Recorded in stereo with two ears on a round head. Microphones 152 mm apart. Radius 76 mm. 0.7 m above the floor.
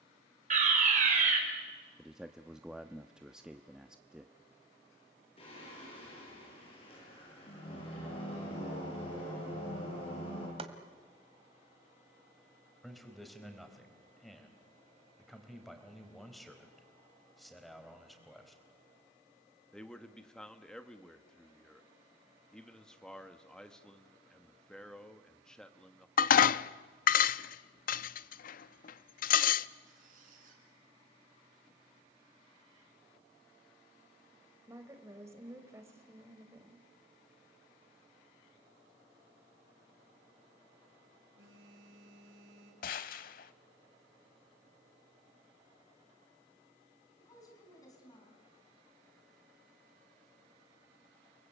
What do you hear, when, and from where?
0.5 s a fire alarm: 45° right (ahead or behind), 5 m
2.0 s a man speaking: 5° right (ahead or behind), 0.7 m
5.4 s singing: 35° left (ahead or behind), 7.5 m
10.6 s chopping: 35° right (ahead or behind), 1.7 m
12.8 s a man speaking: centre (ahead or behind), 3.5 m
19.7 s a man speaking: 5° left (ahead or behind), 1.3 m
26.2 s dishes clattering: 50° left (ahead or behind), 0.5 m
29.9 s a squeak: 50° right (ahead or behind), 4 m
34.7 s a woman speaking: 15° right (ahead or behind), 2.5 m
41.4 s a phone buzzing: 85° right, 7 m
42.8 s a gunshot: 55° left (ahead or behind), 0.7 m
47.2 s a woman speaking: 20° left (ahead or behind), 5.5 m